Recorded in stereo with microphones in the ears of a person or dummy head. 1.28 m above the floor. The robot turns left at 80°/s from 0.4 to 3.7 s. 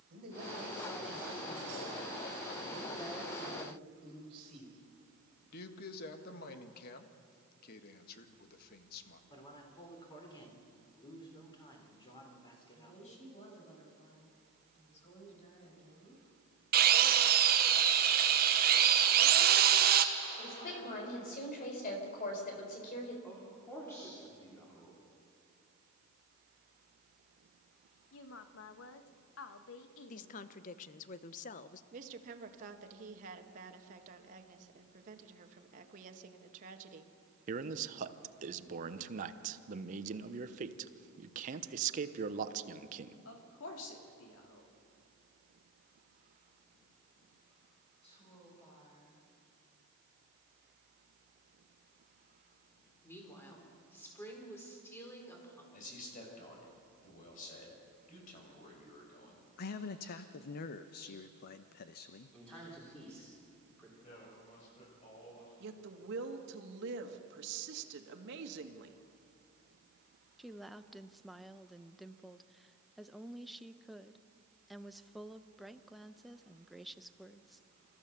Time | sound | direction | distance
0.1 | a man speaking | 125° right | 6 m
5.5 | a man speaking | 55° left (ahead or behind) | 1.6 m
9.3 | a man speaking | 25° left (ahead or behind) | 3.5 m
12.7 | a woman speaking | 40° left (ahead or behind) | 6.5 m
16.7 | a drill | 50° right (ahead or behind) | 0.9 m
20.4 | a woman speaking | 50° left (ahead or behind) | 4.5 m
23.2 | a man speaking | 15° left (ahead or behind) | 4 m
28.1 | a woman speaking | 75° left (ahead or behind) | 1.3 m
30.1 | a woman speaking | 45° left (ahead or behind) | 1.0 m
31.9 | a woman speaking | 40° right (ahead or behind) | 1.8 m
37.5 | a man speaking | 45° right (ahead or behind) | 0.9 m
43.2 | a man speaking | 75° left (ahead or behind) | 4 m
48.0 | a woman speaking | 30° left (ahead or behind) | 8 m
53.0 | a woman speaking | 15° left (ahead or behind) | 4 m
55.7 | a man speaking | 50° left (ahead or behind) | 6.5 m
59.6 | a man speaking | 55° left (ahead or behind) | 0.7 m
62.3 | a man speaking | 5° left (ahead or behind) | 3 m
64.0 | a man speaking | 40° left (ahead or behind) | 8 m
65.6 | a woman speaking | 65° right (ahead or behind) | 2.0 m
70.4 | a woman speaking | centre (ahead or behind) | 0.7 m